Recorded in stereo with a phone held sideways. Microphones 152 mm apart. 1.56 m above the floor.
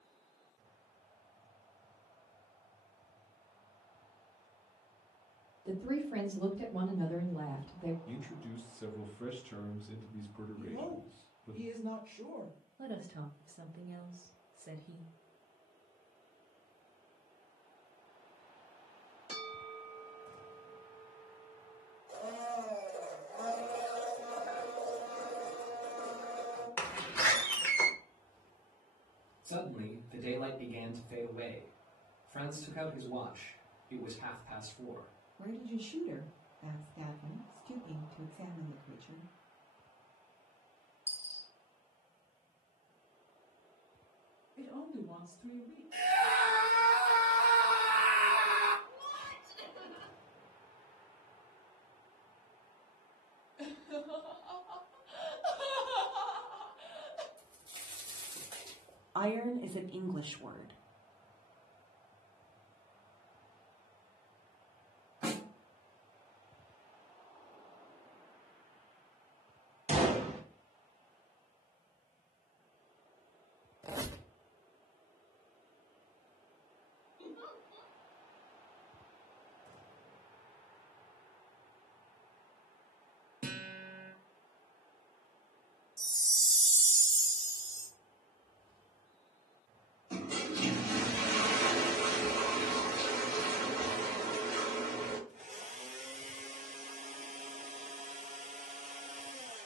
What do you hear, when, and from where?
5.7 s a woman speaking: 35° right (ahead or behind), 1.2 m; by 8.0 s 45° right (ahead or behind), 3.5 m
8.1 s a man speaking: 10° right (ahead or behind), 2 m
10.6 s a woman speaking: 80° right, 1.0 m
12.8 s a woman speaking: 80° right, 0.8 m
19.3 s a bell: 40° right (ahead or behind), 1.8 m
22.1 s a blender: 60° right (ahead or behind), 1.9 m
26.8 s a door slam: 10° left (ahead or behind), 0.8 m
29.4 s a man speaking: 60° right (ahead or behind), 1.3 m
35.4 s a woman speaking: 40° right (ahead or behind), 0.6 m
41.1 s a dropped coin: 15° left (ahead or behind), 0.9 m
44.6 s a woman speaking: 15° right (ahead or behind), 2 m
45.9 s a scream: 80° right, 1.4 m
48.9 s laughter: 75° right (ahead or behind), 1.4 m
53.6 s laughter: centre (ahead or behind), 0.8 m
57.4 s a crack: 30° right (ahead or behind), 1.2 m
59.1 s a woman speaking: 30° right (ahead or behind), 0.6 m
65.2 s a snare drum: 5° right (ahead or behind), 1.5 m
69.9 s a gunshot: 45° right (ahead or behind), 0.7 m
73.8 s a squeak: 20° right (ahead or behind), 0.5 m
77.2 s a giggle: 25° right (ahead or behind), 2.5 m
83.4 s a guitar: 70° right (ahead or behind), 0.6 m
86.0 s a chime: centre (ahead or behind), 1.0 m
90.1 s a toilet flushing: 45° right (ahead or behind), 2 m
95.3 s a blender: 50° right (ahead or behind), 0.9 m